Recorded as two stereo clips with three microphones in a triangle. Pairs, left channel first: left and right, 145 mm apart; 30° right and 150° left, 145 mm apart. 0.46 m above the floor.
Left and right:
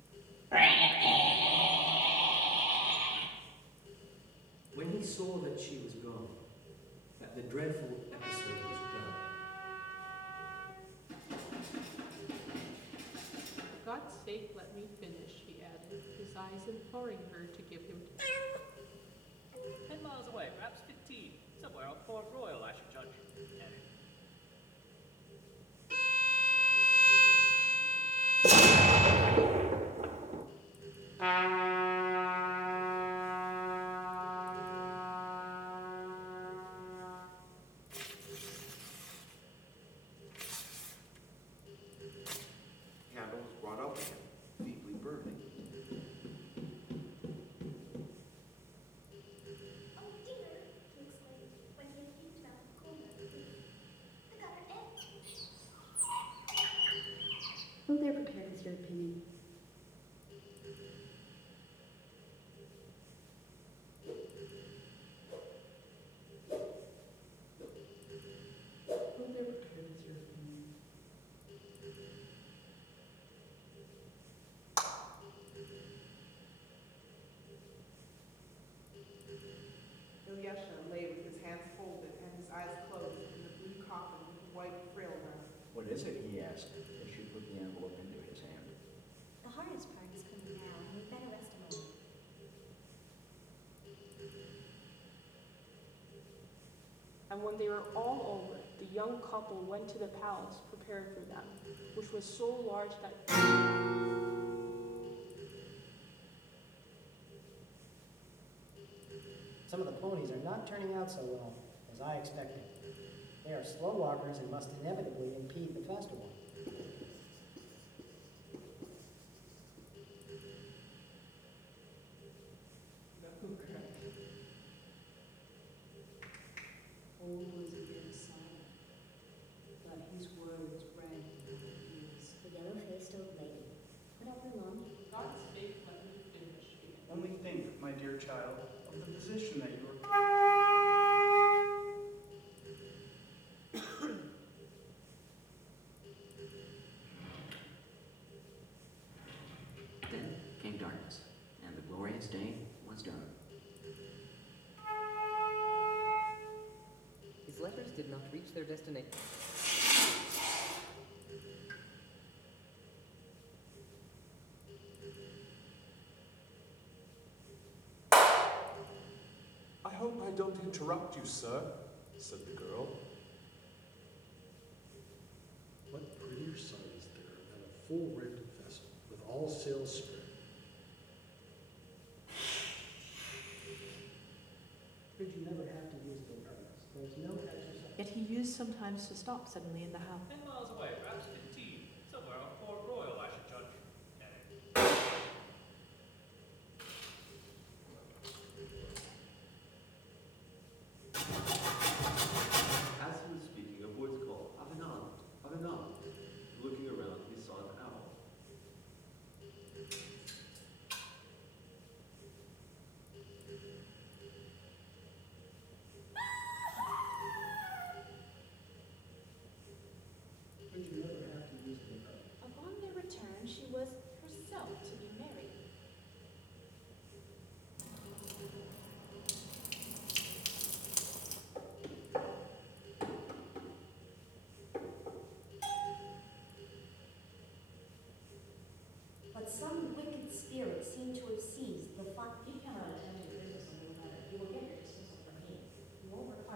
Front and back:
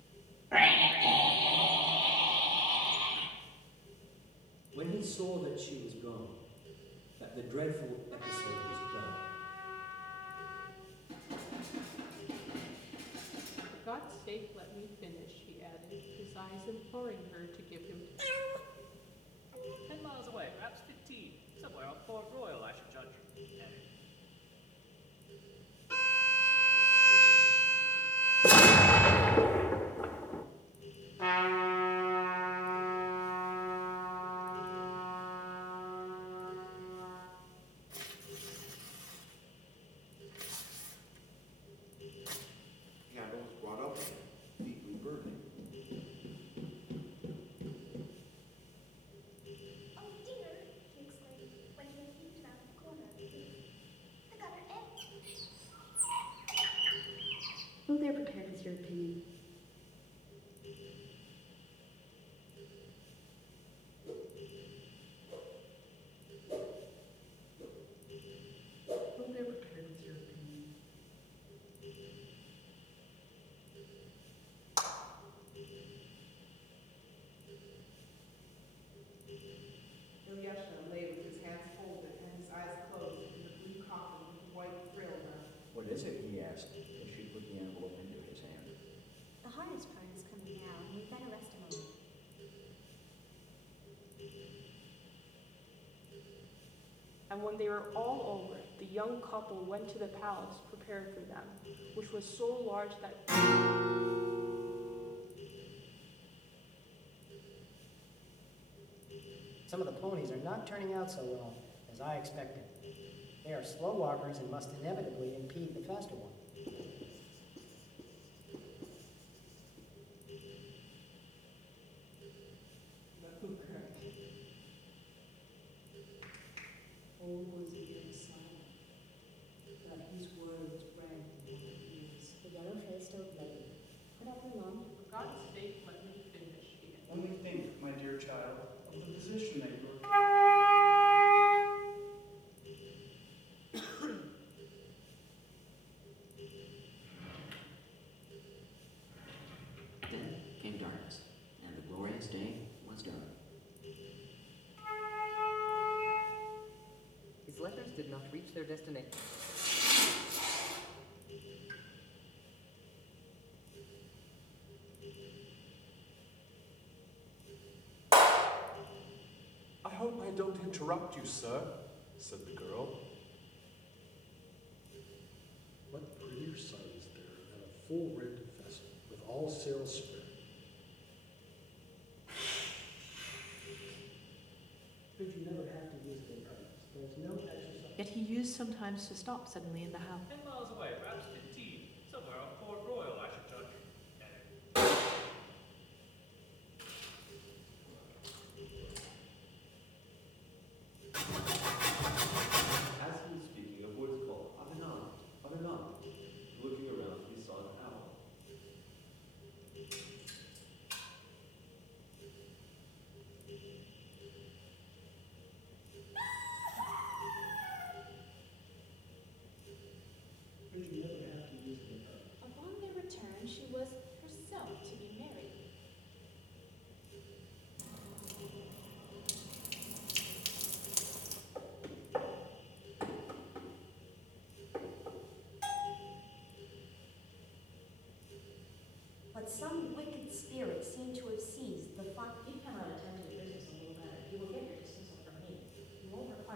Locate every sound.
0.5 s a scream: 120° right, 0.8 m; by 3.2 s 95° left, 4 m
4.7 s a man speaking: 105° left, 4 m
8.1 s a trumpet: 95° left, 1.4 m
11.1 s dishes clattering: 105° left, 3.5 m
13.7 s a woman speaking: 5° right, 1.2 m
18.2 s a cat meowing: 110° left, 0.5 m
19.9 s a man speaking: 135° left, 0.8 m
25.9 s a violin: 105° right, 0.8 m
28.4 s an explosion: 105° right, 0.6 m
31.2 s a trumpet: 15° left, 1.1 m
37.9 s tearing paper: 175° left, 0.6 m
43.1 s a man speaking: 165° left, 1.8 m
44.6 s footsteps: 135° left, 1.2 m; by 48.1 s 125° left, 5.5 m
50.0 s a woman speaking: 65° left, 3.5 m
55.0 s a bird: 145° left, 0.8 m
57.9 s a woman speaking: 55° left, 0.9 m
64.1 s a whoosh: 110° left, 4 m
69.2 s a woman speaking: 50° left, 3.5 m
74.8 s a clap: 125° left, 2 m
80.2 s a woman speaking: 135° left, 2.5 m
85.7 s a man speaking: 120° left, 2 m
89.4 s a woman speaking: 100° left, 1.8 m
91.7 s a cowbell: 30° left, 1.2 m
97.3 s a woman speaking: 90° left, 0.8 m
103.3 s a guitar: 80° left, 3.5 m
109.7 s a man speaking: 125° right, 1.2 m
116.7 s writing: 110° left, 2.5 m
123.2 s a crack: 105° left, 2.5 m
127.2 s a woman speaking: 125° left, 3.5 m
132.4 s a woman speaking: 115° left, 2 m
135.0 s a woman speaking: 50° left, 3.5 m
137.1 s a man speaking: 130° left, 4.5 m
140.0 s a flute: 45° left, 0.8 m
143.7 s a cough: 35° right, 0.8 m
147.0 s a drawer: 70° left, 3 m
150.1 s a man speaking: 120° left, 3 m
154.8 s a flute: 55° left, 2.5 m
157.5 s a man speaking: 35° left, 0.9 m
159.1 s chopping: 105° left, 2 m
161.7 s a pop: 135° left, 1.8 m
168.1 s a clap: 175° left, 1.5 m
169.8 s a man speaking: 80° left, 1.2 m
175.9 s a man speaking: 35° left, 1.8 m
182.3 s laughter: 55° left, 3.5 m
185.2 s a man speaking: 20° left, 1.3 m
188.0 s a woman speaking: 130° right, 0.7 m
190.3 s a man speaking: 35° left, 2.5 m
194.8 s a gunshot: 165° left, 1.3 m
196.8 s chewing: 140° left, 3 m
201.1 s sawing: 70° left, 1.4 m
203.0 s a man speaking: 125° left, 3.5 m
209.7 s a splash: 85° left, 3.5 m
216.2 s laughter: 135° left, 3.5 m
220.7 s a man speaking: 140° left, 4 m
222.4 s a woman speaking: 130° left, 1.9 m
227.8 s dripping: 115° left, 0.9 m
231.6 s knocking: 80° left, 2 m
235.6 s a bell: 55° left, 2.0 m
239.3 s a woman speaking: 65° left, 4.5 m
242.4 s a woman speaking: 65° left, 2.5 m